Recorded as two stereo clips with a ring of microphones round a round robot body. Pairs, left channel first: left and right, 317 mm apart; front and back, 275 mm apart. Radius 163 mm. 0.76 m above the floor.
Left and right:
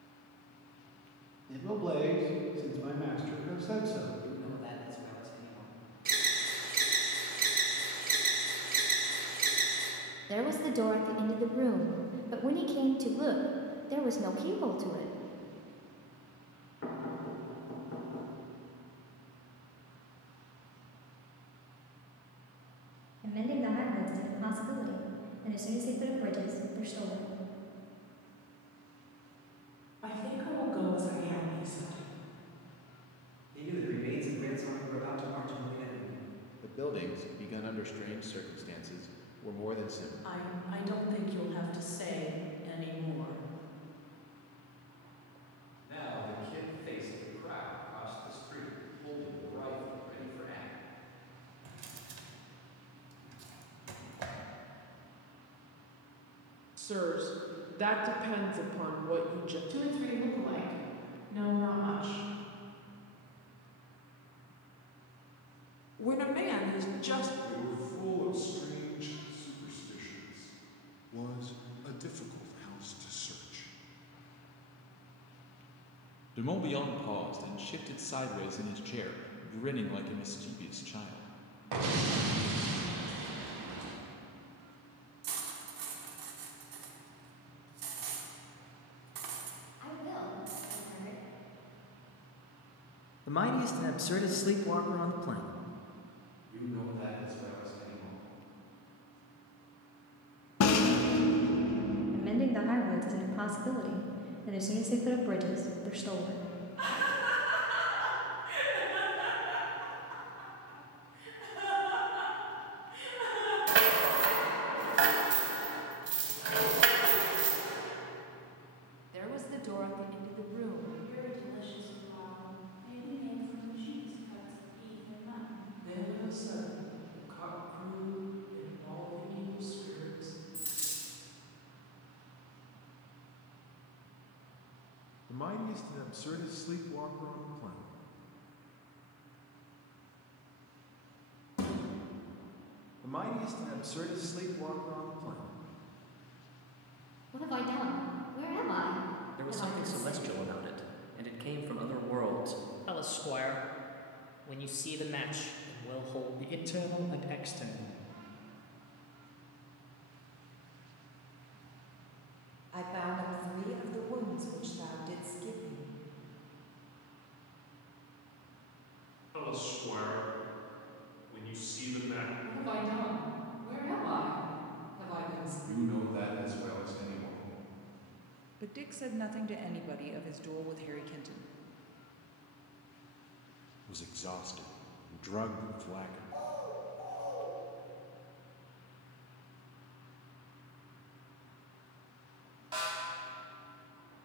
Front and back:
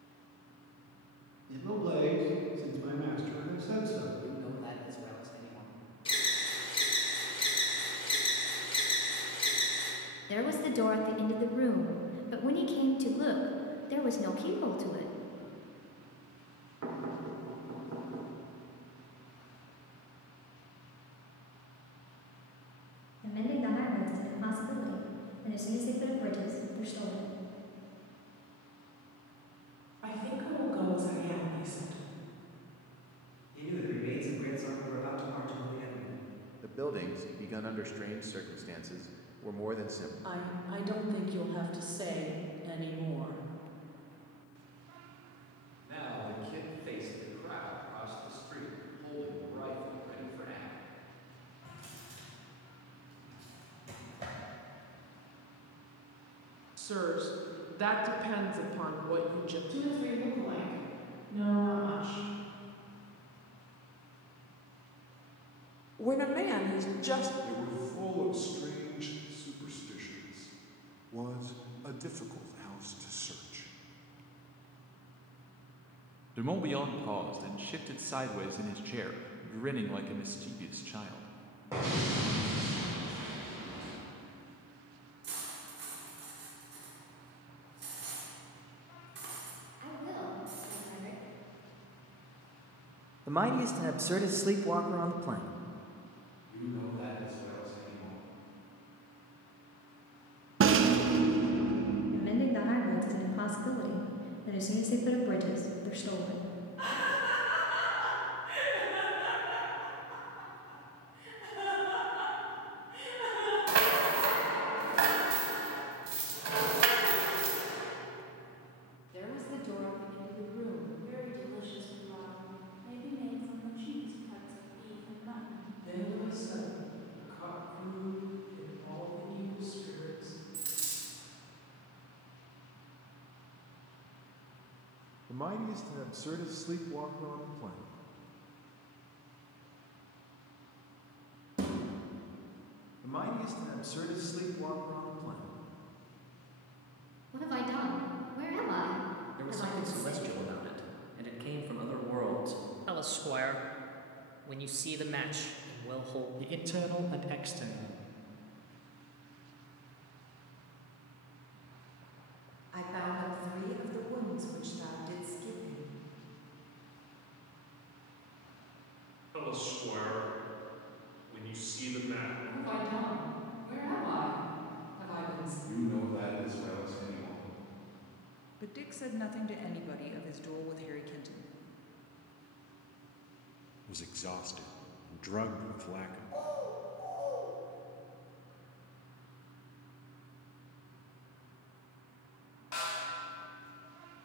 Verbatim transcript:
It will blaze, since my master has said so. You know that as well as anyone. There was the door at the end of the room, but when he came to look, there was no keyhole to it. And mending the highroads is an impossibility, and as soon as they put up bridges, they're stolen. I think I will go as I am, he said. He knew the remains of Grant's army were about to march upon the enemy. The buildings, begun under strange circumstances, were more than simple. I, I don't think you'll have to say any more. Now the kid faced the crowd across the street, holding a rifle ready for action. Sirs, that depends upon what you just... Two and three look alike. No, not much. When a man has just... They were full of strange superstitions. Was a difficult house to search. De Montbillon paused and shifted sideways in his chair, grinning like a mischievous child. The mightiest and absurdest sleepwalker on the planet. You know that as well as anyone. Mending the highroads is an impossibility, and as soon as they put up bridges, they're stolen. There was the door at the end of the room, very delicious and raw. Maybe made from the cheese cuts of beef and mutton. There was a cock crew in all the evil spirits. The mightiest and absurdest sleepwalker on the planet. The mightiest and absurdest sleepwalker on the planet. What have I done? Where am I? There was something celestial about it, and it came from other worlds. Alice Squire, when you see the match, it will hold the internal and external. I bound up three of the wounds which thou didst give me. Alice Squire, when you see the match. What have I done? Where am I? Have I been seen? You know that as well as anyone. But Dick said nothing to anybody of his duel with Harry Kenton. Was exhausted and drugged with flaccid.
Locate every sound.
1.5 s a man speaking: straight behind, 2.0 m
4.2 s a man speaking: 75° left, 2 m
6.0 s an alarm: 55° right, 1.0 m
10.3 s a woman speaking: 15° right, 0.7 m
16.8 s knocking: 145° left, 1.4 m
23.2 s a woman speaking: 35° right, 1.4 m
30.0 s a woman speaking: 175° left, 3 m
33.5 s a man speaking: 30° right, 2.5 m
36.6 s a man speaking: 115° left, 0.6 m
40.2 s a woman speaking: 105° left, 1.4 m
45.8 s a man speaking: 140° left, 2.5 m
51.6 s a drawer: 110° right, 1.0 m
56.8 s a woman speaking: 155° right, 0.7 m
59.7 s a woman speaking: 115° right, 2.5 m
66.0 s a woman speaking: 80° left, 1.0 m
67.4 s a man speaking: 90° left, 1.3 m
71.1 s a man speaking: 105° left, 0.7 m
76.4 s a man speaking: 110° left, 0.6 m
81.7 s an explosion: 100° right, 1.5 m
85.2 s cutlery clinking: 120° right, 1.0 m
89.8 s a woman speaking: 120° left, 2 m
93.3 s a man speaking: 105° left, 0.6 m
96.5 s a man speaking: 15° right, 3 m
100.6 s a rattle: 135° left, 0.6 m
102.1 s a woman speaking: straight ahead, 0.9 m
106.8 s laughter: 95° right, 3 m
113.7 s a rattle: 140° right, 1.0 m
119.1 s a woman speaking: 70° right, 1.0 m
121.0 s a woman speaking: 100° left, 2.5 m
125.8 s a woman speaking: 55° right, 3 m
130.5 s a dropped coin: 175° left, 2.5 m
135.3 s a man speaking: 105° left, 0.5 m
141.6 s a thud: 120° left, 2.5 m
143.0 s a man speaking: straight ahead, 1.0 m
147.3 s a woman speaking: 155° left, 1.3 m
149.4 s a man speaking: 135° right, 0.8 m
152.9 s a man speaking: 145° left, 0.6 m
156.4 s a man speaking: 145° left, 0.7 m
162.7 s a woman speaking: 155° right, 1.4 m
169.3 s a man speaking: 135° left, 2.5 m
172.4 s a woman speaking: 15° right, 3 m
175.7 s a man speaking: 75° right, 1.0 m
178.6 s a woman speaking: 35° right, 0.5 m
183.9 s a man speaking: 30° left, 0.5 m
186.3 s a bird: 70° left, 2 m
192.7 s a snare drum: 15° right, 2 m